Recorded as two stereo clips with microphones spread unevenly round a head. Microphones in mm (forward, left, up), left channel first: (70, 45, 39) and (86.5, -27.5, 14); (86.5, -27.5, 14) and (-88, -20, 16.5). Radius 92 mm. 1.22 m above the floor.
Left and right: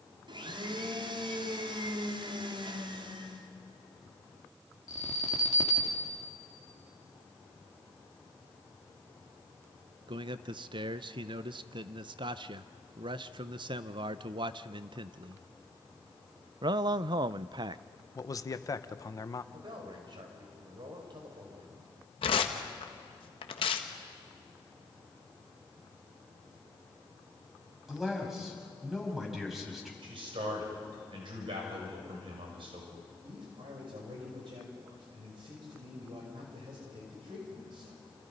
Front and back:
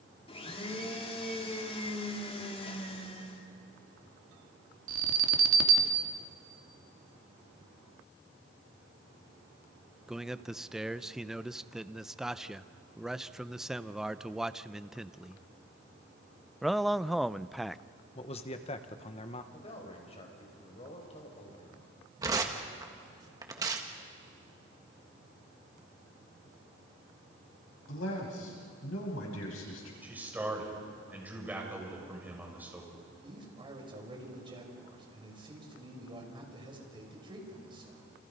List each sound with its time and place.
0.3 s a blender: 60° right, 2.5 m
4.9 s an alarm: 170° left, 2.5 m
10.1 s a man speaking: 95° right, 0.6 m
16.6 s a man speaking: 95° right, 0.5 m
18.1 s a man speaking: 55° left, 1.3 m
19.5 s a man speaking: 60° right, 6 m
22.2 s tearing paper: 105° left, 1.5 m
27.9 s a man speaking: 10° left, 7.5 m
30.0 s a man speaking: 105° right, 6.5 m
33.2 s a man speaking: 120° right, 6 m